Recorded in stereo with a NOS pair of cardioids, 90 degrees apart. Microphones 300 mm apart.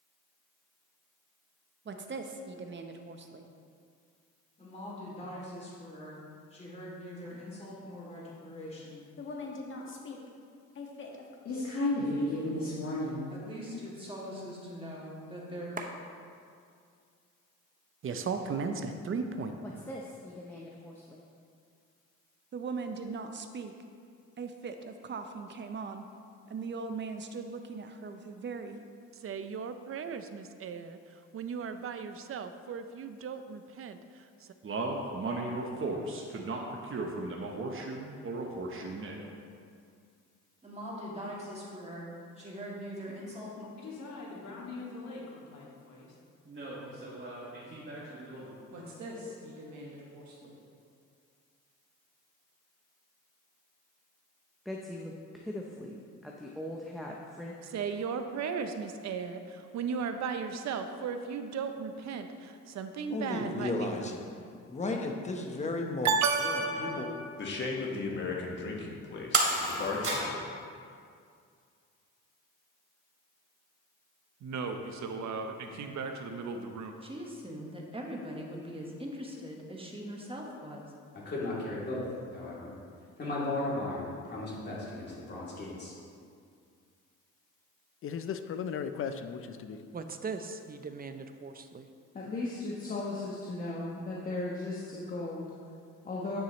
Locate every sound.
1.9 s a woman speaking: 40° right, 0.8 m
4.6 s a woman speaking: 20° left, 2.5 m
9.2 s a woman speaking: 40° left, 1.6 m
11.4 s a woman speaking: 55° left, 1.7 m
13.3 s a woman speaking: 15° right, 2 m
15.8 s a clap: 30° right, 0.8 m
18.0 s a man speaking: 45° right, 0.6 m
19.6 s a woman speaking: 10° left, 0.8 m
22.5 s a woman speaking: 40° right, 0.5 m
29.1 s a woman speaking: 45° right, 0.5 m
34.6 s a man speaking: 45° right, 0.9 m
40.6 s a woman speaking: 20° right, 2.5 m
43.8 s a woman speaking: 60° left, 2 m
46.5 s a man speaking: 40° right, 1.7 m
48.7 s a woman speaking: 70° right, 1.4 m
54.6 s a woman speaking: straight ahead, 0.7 m
57.6 s a woman speaking: 65° right, 0.6 m
63.1 s a man speaking: 25° left, 1.0 m
66.0 s an alarm: 65° right, 0.8 m
67.4 s a man speaking: 40° left, 1.5 m
69.3 s breaking glass: 50° right, 1.9 m
74.4 s a man speaking: 70° right, 0.8 m
77.0 s a woman speaking: 20° right, 1.3 m
81.2 s a man speaking: 35° left, 3 m
88.0 s a man speaking: 50° left, 0.6 m
89.9 s a woman speaking: 30° right, 0.5 m
92.2 s a woman speaking: 30° left, 1.1 m